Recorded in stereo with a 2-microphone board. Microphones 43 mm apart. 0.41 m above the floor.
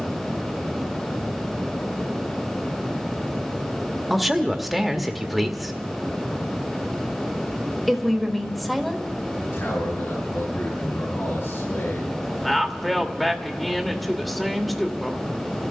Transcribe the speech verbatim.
I'll show you upstairs, if you please. If we remain silent? I fell back again into the same stupor.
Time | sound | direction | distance
4.1 | a man speaking | centre (ahead or behind) | 0.8 m
7.9 | a woman speaking | centre (ahead or behind) | 1.6 m
9.4 | a man speaking | 75° left (ahead or behind) | 4 m
12.4 | a woman speaking | centre (ahead or behind) | 1.3 m